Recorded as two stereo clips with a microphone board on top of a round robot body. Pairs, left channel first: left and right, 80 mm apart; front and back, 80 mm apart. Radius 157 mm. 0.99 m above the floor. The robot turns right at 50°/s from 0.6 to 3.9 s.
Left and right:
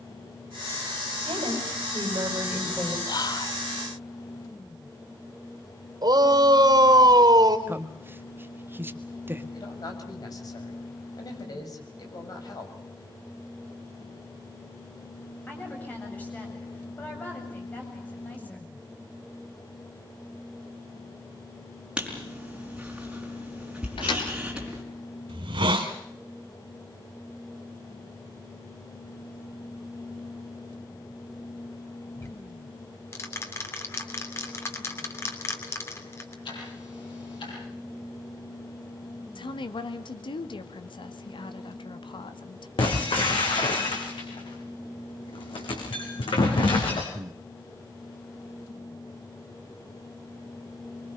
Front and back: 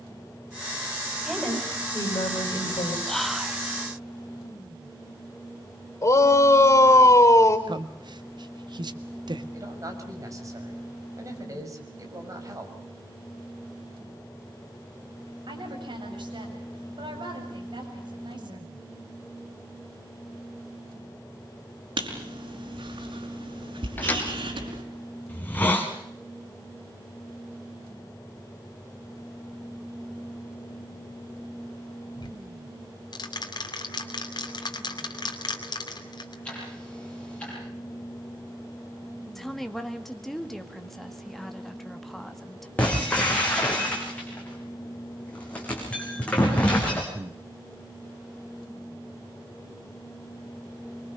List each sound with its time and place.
1.2 s a woman speaking: 90° right, 5.5 m; by 3.0 s 5° right, 5.5 m
3.1 s whispering: 80° left, 1.3 m; by 3.6 s 110° left, 1.3 m
6.0 s a shout: 55° right, 3.5 m
7.7 s a man speaking: 155° right, 1.7 m
9.5 s a man speaking: 130° left, 6 m
15.5 s a woman speaking: 160° left, 7.5 m
22.0 s writing: 170° right, 5 m
24.0 s a thud: 70° left, 2.5 m
25.3 s a hiss: 70° right, 1.8 m
32.2 s ticking: 35° left, 2.5 m
36.5 s ticking: 75° left, 8.5 m
39.4 s a woman speaking: 85° left, 2 m
42.8 s breaking glass: 75° left, 5.5 m
47.1 s breathing: 125° right, 0.9 m